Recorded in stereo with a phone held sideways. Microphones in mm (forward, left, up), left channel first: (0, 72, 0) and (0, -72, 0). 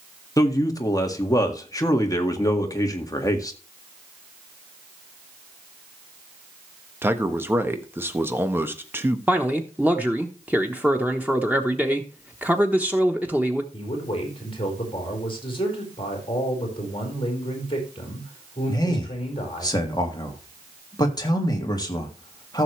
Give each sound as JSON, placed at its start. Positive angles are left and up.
{"t": 0.4, "sound": "a man speaking", "side_deg": 25, "distance_m": 1.9}
{"t": 7.0, "sound": "a man speaking", "side_deg": -15, "distance_m": 1.4}
{"t": 9.3, "sound": "a man speaking", "side_deg": -10, "distance_m": 1.1}
{"t": 13.7, "sound": "a man speaking", "side_deg": 40, "distance_m": 5.0}
{"t": 18.7, "sound": "a man speaking", "side_deg": 30, "distance_m": 2.5}